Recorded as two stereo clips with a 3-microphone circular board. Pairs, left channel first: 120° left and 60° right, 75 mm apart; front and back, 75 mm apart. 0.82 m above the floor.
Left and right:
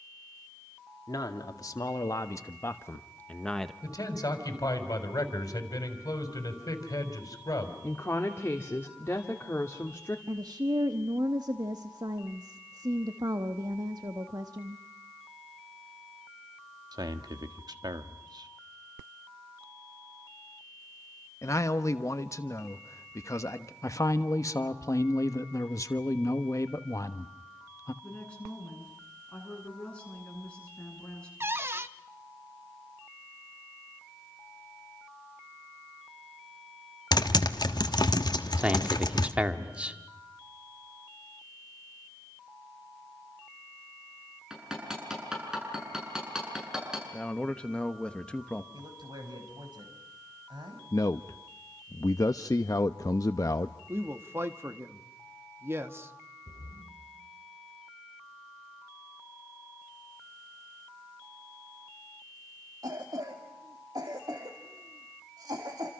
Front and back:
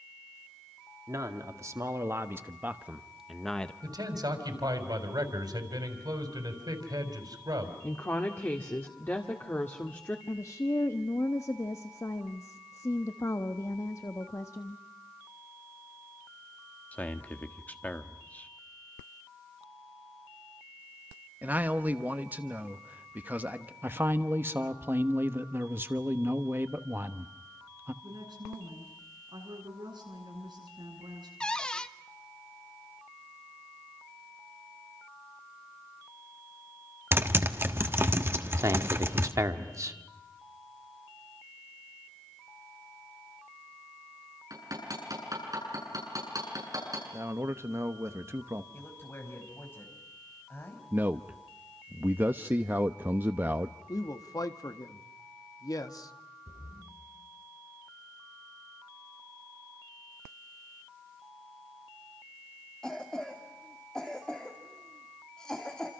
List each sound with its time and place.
1.1 s a man speaking: 145° left, 2.5 m; by 3.7 s 35° left, 1.0 m
3.8 s a man speaking: 155° left, 4 m
7.8 s a woman speaking: 60° left, 1.6 m
10.3 s a woman speaking: 40° right, 1.0 m
16.9 s a man speaking: 65° right, 1.5 m
21.4 s a man speaking: 125° left, 1.1 m
23.8 s a man speaking: 135° left, 1.2 m
28.0 s a woman speaking: 165° right, 9 m
31.4 s a cupboard door: 65° right, 1.0 m
37.1 s typing on a keyboard: 125° left, 1.2 m
38.6 s a man speaking: 135° right, 1.5 m
44.5 s hammering: 140° right, 8 m
47.1 s a man speaking: 175° right, 1.1 m
48.7 s a man speaking: 55° right, 5.5 m
50.9 s a man speaking: 130° left, 0.6 m
53.9 s a man speaking: 10° right, 1.7 m
56.5 s a splash: 155° right, 7.5 m
62.8 s a cough: 80° right, 2 m